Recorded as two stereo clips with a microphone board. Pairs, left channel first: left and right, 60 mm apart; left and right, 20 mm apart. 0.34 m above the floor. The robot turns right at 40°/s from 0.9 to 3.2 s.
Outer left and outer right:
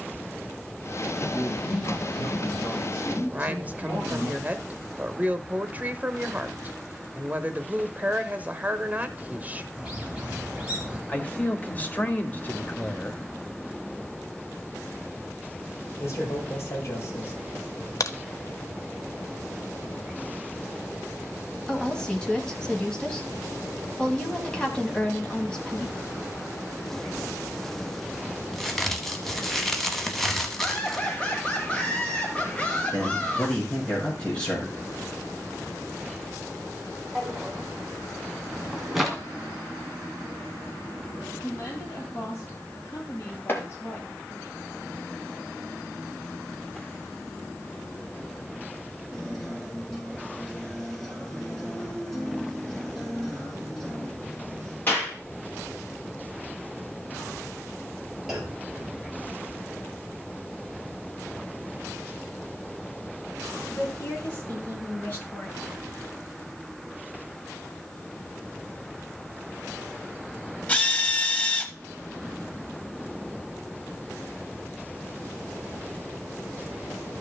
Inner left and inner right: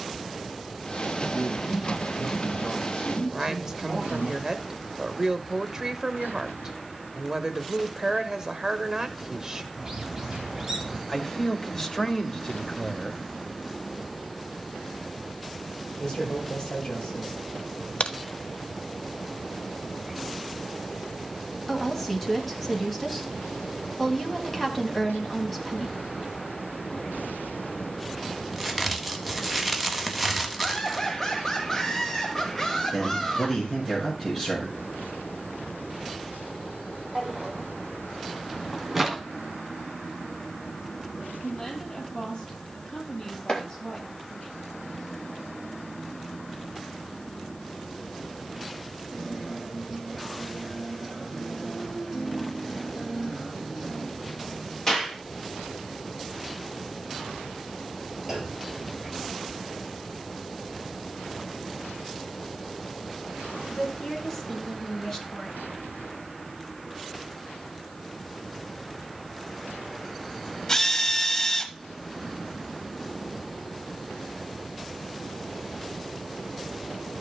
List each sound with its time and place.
1.3 s a man speaking: 55° left, 8 m; by 4.3 s 130° left, 8 m
3.3 s a woman speaking: 25° right (ahead or behind), 0.9 m
9.8 s a bird: 20° right (ahead or behind), 2.5 m
11.1 s a man speaking: 25° left (ahead or behind), 1.3 m
16.0 s a man speaking: 45° left (ahead or behind), 7.5 m
18.0 s a crack: 65° left (ahead or behind), 0.9 m
21.7 s a woman speaking: 10° left (ahead or behind), 2 m
28.5 s a crack: 5° left (ahead or behind), 1.3 m
30.6 s laughter: 20° left (ahead or behind), 1.3 m
32.9 s a man speaking: 15° left (ahead or behind), 4 m
37.1 s a drawer: 5° right (ahead or behind), 1.8 m
41.4 s a woman speaking: 35° left (ahead or behind), 7 m
43.5 s chopping: 35° left (ahead or behind), 2 m
49.1 s a guitar: 5° left (ahead or behind), 5 m
54.9 s a clap: 30° left (ahead or behind), 6 m
58.3 s a clunk: 5° right (ahead or behind), 5.5 m
63.7 s a woman speaking: 30° left (ahead or behind), 4 m
70.7 s a drill: 25° left (ahead or behind), 1.1 m